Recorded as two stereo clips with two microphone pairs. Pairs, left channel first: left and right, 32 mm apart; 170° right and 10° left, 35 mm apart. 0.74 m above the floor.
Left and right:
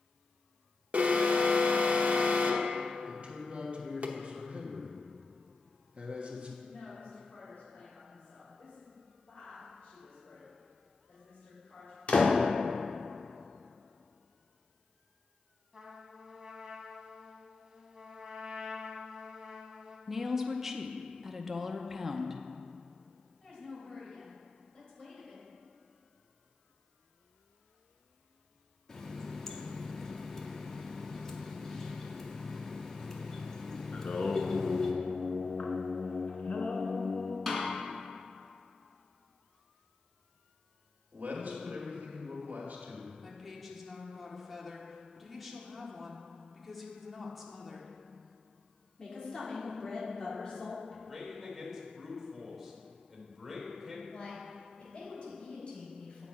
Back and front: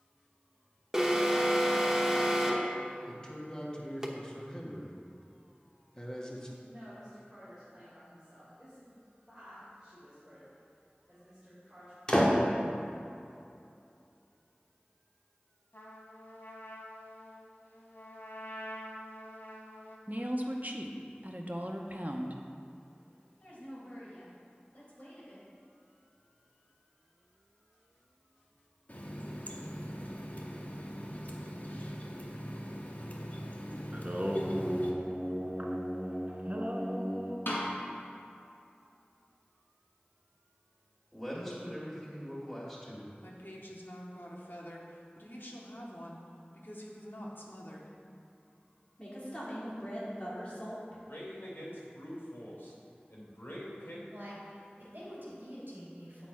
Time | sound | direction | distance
0.9 | an alarm | 65° right | 0.9 m
3.1 | a man speaking | 110° right | 1.3 m
6.6 | a woman speaking | 95° left | 2.5 m
12.1 | a door slam | 125° left | 1.3 m
15.7 | a trumpet | 165° right | 1.3 m
20.1 | a woman speaking | 10° right | 0.7 m
23.4 | a woman speaking | 145° left | 3.5 m
28.9 | a running tap | 155° left | 0.9 m
33.9 | singing | 55° left | 1.1 m
37.5 | a snare drum | 170° left | 2.5 m
41.1 | a man speaking | 75° right | 1.7 m
43.2 | a woman speaking | 175° left | 1.4 m
49.0 | a woman speaking | 140° left | 2.5 m
51.1 | a man speaking | 175° left | 3 m
54.1 | a woman speaking | 40° left | 3.5 m